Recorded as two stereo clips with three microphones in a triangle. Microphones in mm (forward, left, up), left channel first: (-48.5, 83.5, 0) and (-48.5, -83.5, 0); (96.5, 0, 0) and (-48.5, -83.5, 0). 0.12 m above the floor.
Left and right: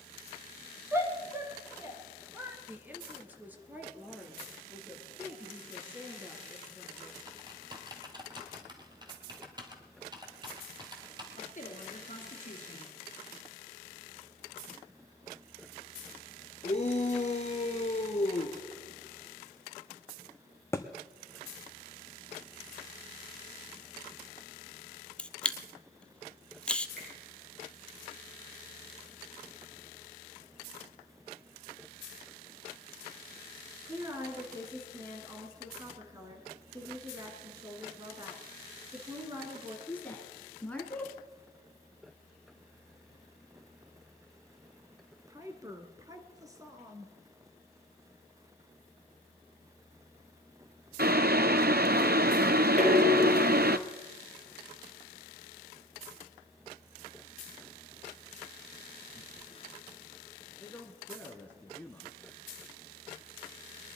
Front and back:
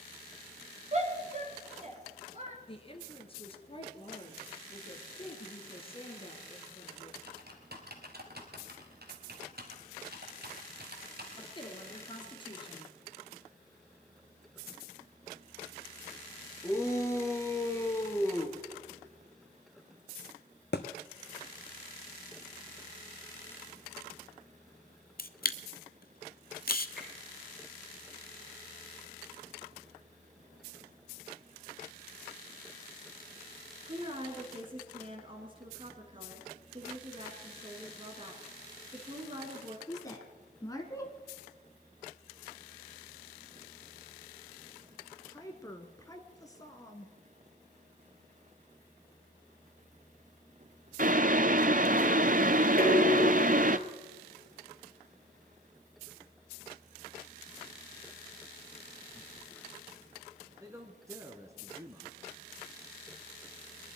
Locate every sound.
0.9 s a shout: 160° right, 1.9 m
2.7 s a woman speaking: 15° right, 1.9 m
7.2 s typing on a keyboard: 155° right, 1.9 m
11.4 s a woman speaking: 80° left, 2.5 m
16.6 s a shout: 95° left, 1.6 m
20.7 s a thud: 15° left, 0.9 m
25.2 s a camera shutter: 5° left, 0.6 m
27.0 s a finger snap: 65° right, 8 m
33.9 s a woman speaking: 135° right, 1.8 m
39.9 s a woman speaking: 25° left, 1.4 m
45.3 s a woman speaking: 30° right, 1.5 m
51.0 s boiling: 110° right, 0.5 m
52.8 s dishes clattering: 135° right, 2.5 m
59.1 s a phone buzzing: 105° left, 1.1 m
60.6 s a man speaking: 160° left, 1.3 m